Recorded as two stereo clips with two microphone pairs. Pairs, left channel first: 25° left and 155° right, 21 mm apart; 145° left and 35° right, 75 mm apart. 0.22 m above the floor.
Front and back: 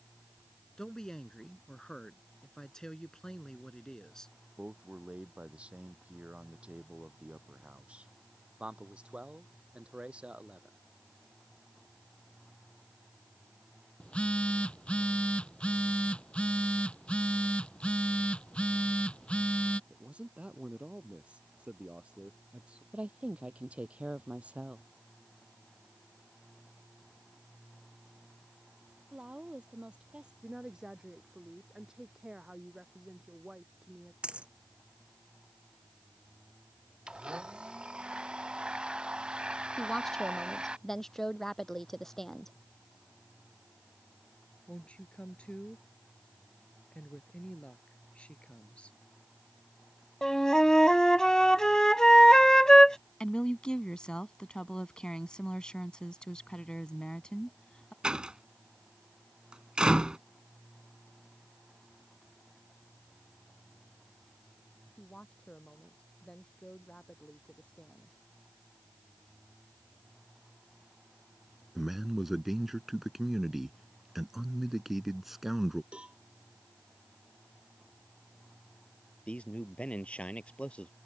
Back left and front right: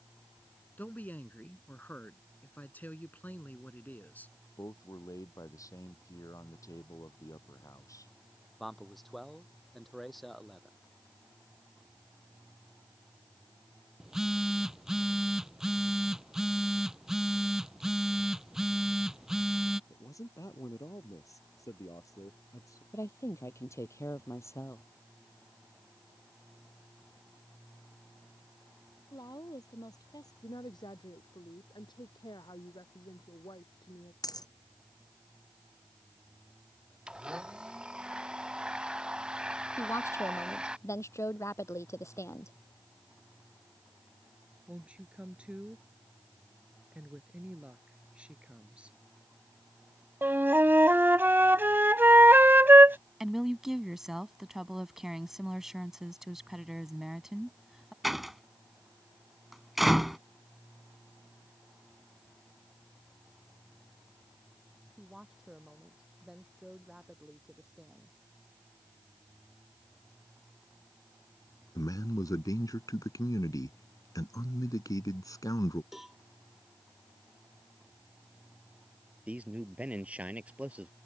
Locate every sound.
0.8 s a man speaking: 80° left
4.6 s a man speaking: 175° right
8.6 s a man speaking: 130° right
14.0 s a phone buzzing: 45° left
19.9 s a man speaking: 175° right
22.9 s a woman speaking: 170° right
29.1 s a woman speaking: 170° left
30.4 s a woman speaking: 150° left
34.2 s a dropped coin: 170° left
37.1 s a blender: 115° right
39.8 s a woman speaking: 95° left
44.7 s a woman speaking: 35° left
50.2 s a flute: 10° right
53.2 s a woman speaking: 45° left
58.0 s a door slam: 125° right
65.0 s a woman speaking: 45° left
71.8 s a man speaking: 125° left
75.9 s a cowbell: 125° right
79.3 s a man speaking: 35° left